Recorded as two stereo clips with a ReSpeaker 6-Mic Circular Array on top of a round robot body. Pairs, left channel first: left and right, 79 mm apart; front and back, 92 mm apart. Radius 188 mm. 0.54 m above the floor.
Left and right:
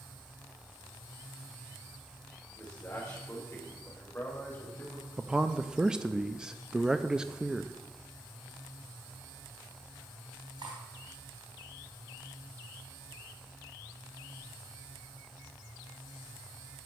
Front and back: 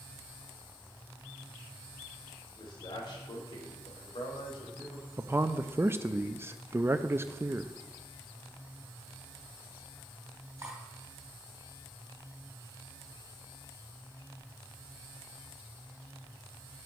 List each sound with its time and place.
2.6 s a man speaking: 20° left, 2.5 m
5.2 s a man speaking: 160° right, 0.6 m
10.6 s cutlery clinking: 115° right, 3 m